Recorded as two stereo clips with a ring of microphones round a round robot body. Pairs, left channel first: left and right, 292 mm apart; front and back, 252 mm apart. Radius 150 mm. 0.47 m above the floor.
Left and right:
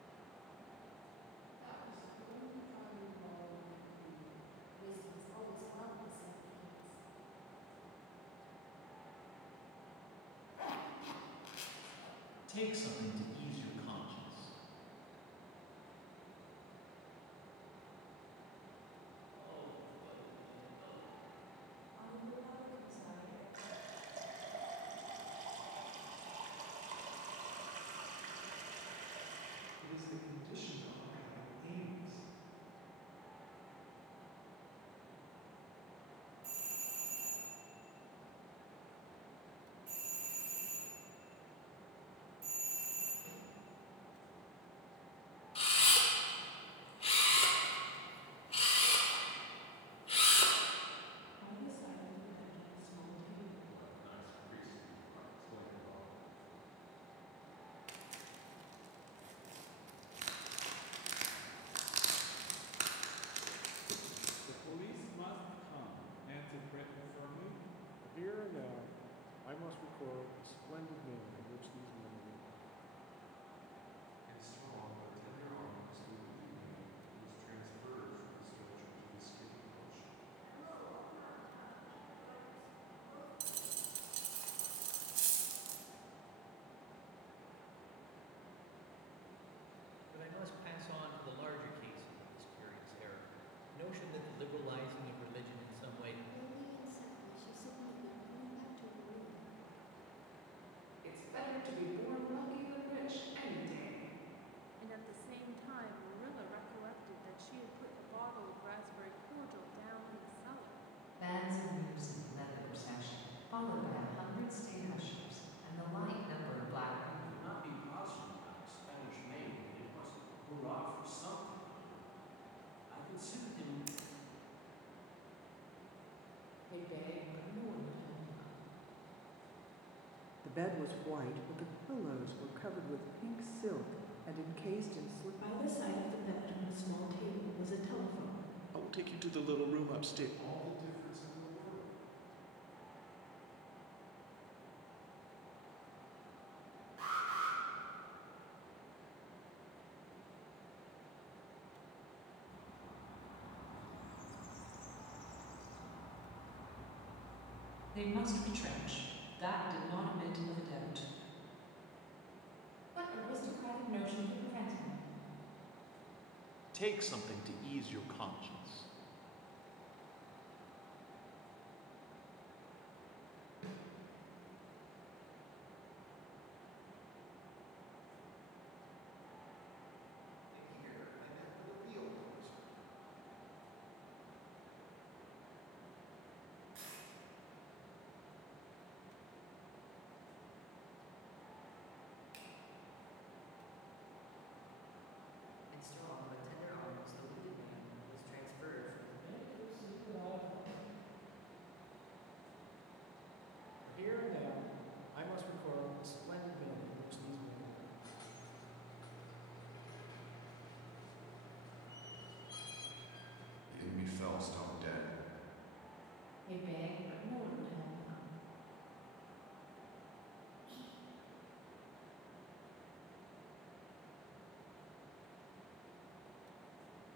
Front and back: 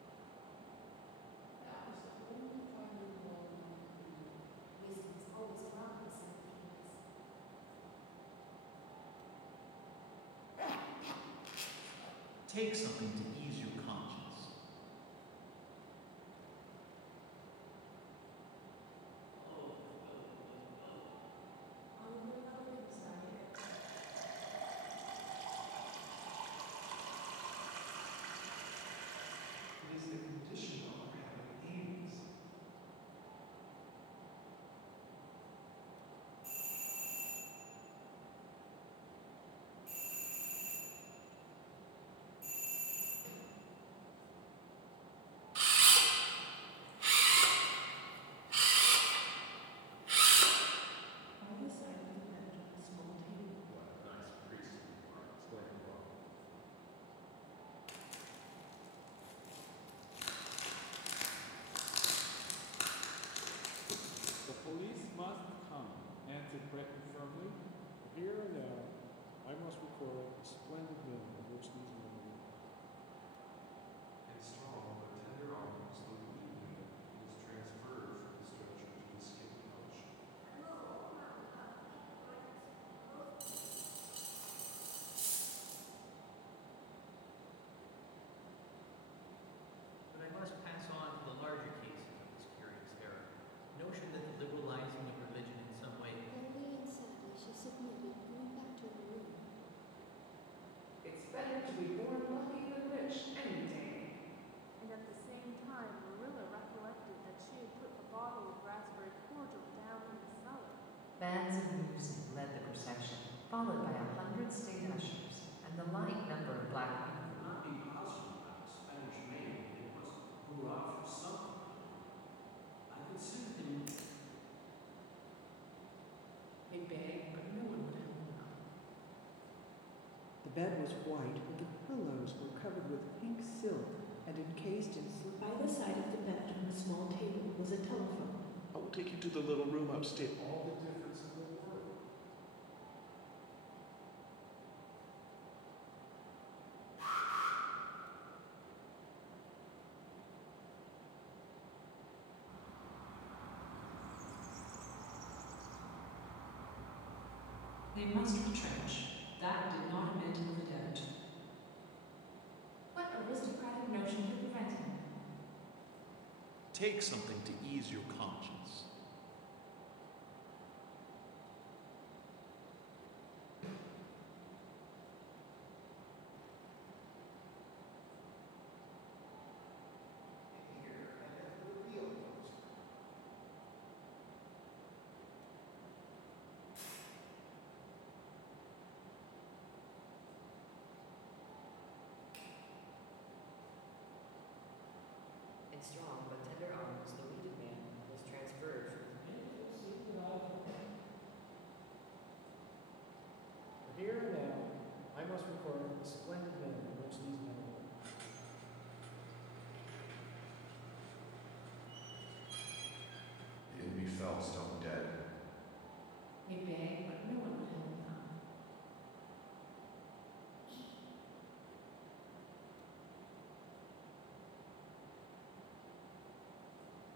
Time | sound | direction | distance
1.6 | a woman speaking | 65° right | 2.5 m
4.8 | a woman speaking | 15° left | 3 m
10.6 | a zipper | 60° left | 1.2 m
12.5 | a man speaking | 135° left | 3 m
19.3 | a man speaking | 70° right | 5 m
22.0 | a woman speaking | 125° right | 4 m
23.5 | a running tap | 155° right | 1.0 m
29.8 | a man speaking | 145° right | 4.5 m
36.4 | a doorbell | 90° right | 2 m
43.2 | a snare drum | 50° left | 3.5 m
45.5 | a camera shutter | 155° left | 1.6 m
51.4 | a woman speaking | 120° left | 3.5 m
53.7 | a man speaking | 160° left | 3.5 m
57.9 | tearing paper | 45° right | 0.9 m
64.5 | a man speaking | 60° left | 0.9 m
68.0 | a man speaking | 10° left | 0.7 m
74.3 | a man speaking | 150° right | 3 m
80.4 | a woman speaking | 160° right | 5 m
83.4 | a dropped coin | 110° right | 1.1 m
90.1 | a man speaking | 35° right | 1.4 m
96.3 | a woman speaking | 60° left | 1.4 m
101.0 | a woman speaking | 100° right | 2.0 m
104.8 | a woman speaking | 110° right | 0.8 m
111.2 | a woman speaking | 85° left | 2.5 m
117.2 | a man speaking | straight ahead | 3 m
123.9 | a finger snap | 95° right | 1.1 m
126.7 | a woman speaking | 165° left | 1.8 m
130.4 | a woman speaking | 15° right | 0.7 m
135.4 | a woman speaking | 50° left | 1.6 m
138.7 | a man speaking | 85° right | 0.9 m
140.4 | a man speaking | 120° right | 4 m
147.0 | an alarm | 70° right | 5 m
152.5 | a bird | 160° left | 1.1 m
157.9 | a woman speaking | straight ahead | 3 m
162.9 | a woman speaking | 155° right | 3.5 m
166.7 | a man speaking | 175° left | 0.9 m
173.6 | a snare drum | 135° right | 2.5 m
180.5 | a man speaking | 60° right | 3 m
186.8 | a dropped coin | 40° right | 4 m
192.3 | a finger snap | 140° right | 2.5 m
195.7 | a man speaking | 125° left | 2 m
199.2 | a man speaking | 15° right | 2.5 m
200.7 | a snare drum | 95° right | 3.5 m
203.9 | a man speaking | 90° right | 1.6 m
208.0 | a squeak | 165° left | 0.8 m
213.7 | a man speaking | 90° right | 2 m
216.5 | a woman speaking | 155° right | 2.5 m
220.7 | whispering | 45° right | 1.3 m